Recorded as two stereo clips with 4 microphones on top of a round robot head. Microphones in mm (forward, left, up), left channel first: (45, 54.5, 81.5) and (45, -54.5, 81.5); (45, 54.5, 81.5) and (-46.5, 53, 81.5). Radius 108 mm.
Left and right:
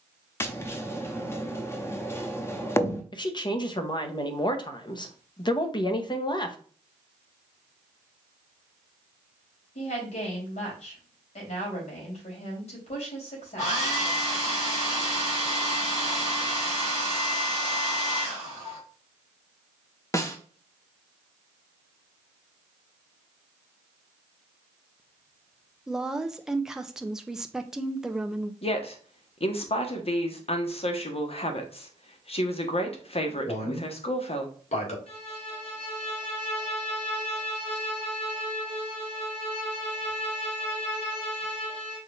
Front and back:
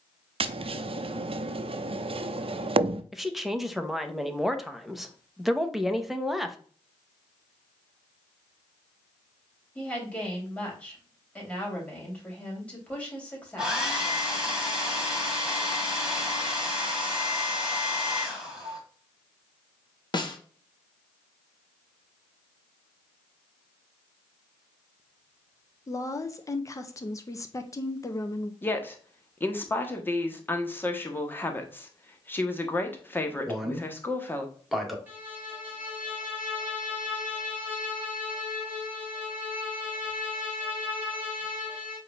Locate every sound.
0.4 s tapping: 160° left, 0.6 m
3.1 s a woman speaking: 95° left, 1.0 m
9.8 s a woman speaking: 75° left, 3.5 m
13.6 s a hair dryer: 95° left, 3.5 m
20.1 s a snare drum: 30° left, 1.5 m
25.9 s a woman speaking: 10° right, 0.7 m
28.6 s a woman speaking: 70° left, 1.3 m
33.5 s a man speaking: 90° left, 1.9 m
35.1 s a violin: 110° left, 2 m